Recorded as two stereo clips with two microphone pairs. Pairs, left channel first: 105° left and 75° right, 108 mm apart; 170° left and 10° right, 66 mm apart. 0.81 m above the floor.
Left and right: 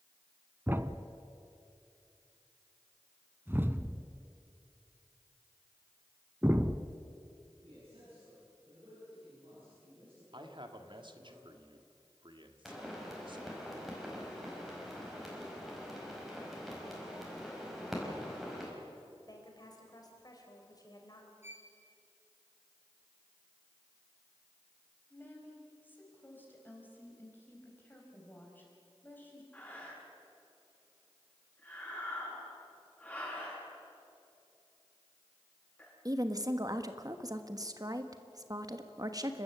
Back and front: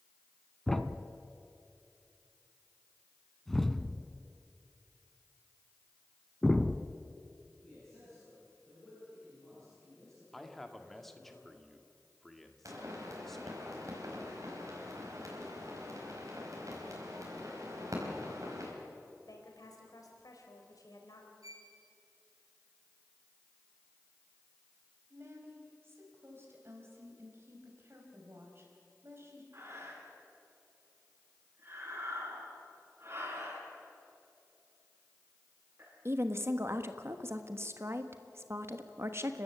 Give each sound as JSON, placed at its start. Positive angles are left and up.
{"t": 0.7, "sound": "a thud", "azimuth_deg": -115, "distance_m": 0.7}
{"t": 7.6, "sound": "a man speaking", "azimuth_deg": -105, "distance_m": 8.5}
{"t": 10.3, "sound": "a man speaking", "azimuth_deg": -105, "distance_m": 1.7}
{"t": 12.7, "sound": "a pop", "azimuth_deg": 15, "distance_m": 5.0}
{"t": 19.2, "sound": "a woman speaking", "azimuth_deg": 155, "distance_m": 4.0}
{"t": 21.4, "sound": "a violin", "azimuth_deg": -5, "distance_m": 2.0}
{"t": 25.1, "sound": "a woman speaking", "azimuth_deg": 35, "distance_m": 4.0}
{"t": 29.5, "sound": "breathing", "azimuth_deg": 35, "distance_m": 8.0}
{"t": 36.0, "sound": "a woman speaking", "azimuth_deg": -35, "distance_m": 1.3}